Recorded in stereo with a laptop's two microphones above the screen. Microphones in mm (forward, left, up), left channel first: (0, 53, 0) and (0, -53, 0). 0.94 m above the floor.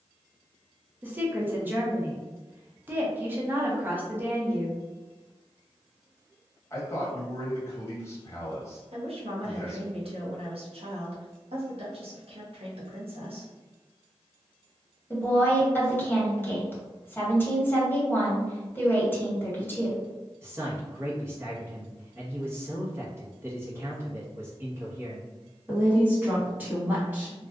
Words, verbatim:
The secret's in Germany. Dick, you should not have crossed the Danube. I thought you were in the Caliph's palace. I wish Mama He had has trained me to it when I was a child, as the Duchess of Kent trained the princess. The Boy of the Canongate, seventeen seventy-one through eighteen thirty-two. The sight greatly staggered him, and he was so affected that his account of it was incoherent. The ladies drunk too much.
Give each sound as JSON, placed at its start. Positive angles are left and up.
{"t": 1.0, "sound": "a woman speaking", "side_deg": -15, "distance_m": 0.7}
{"t": 6.7, "sound": "a man speaking", "side_deg": 30, "distance_m": 1.2}
{"t": 8.9, "sound": "a woman speaking", "side_deg": -65, "distance_m": 0.9}
{"t": 15.1, "sound": "a woman speaking", "side_deg": 20, "distance_m": 1.2}
{"t": 20.4, "sound": "a man speaking", "side_deg": -20, "distance_m": 1.0}
{"t": 25.7, "sound": "a woman speaking", "side_deg": -15, "distance_m": 1.7}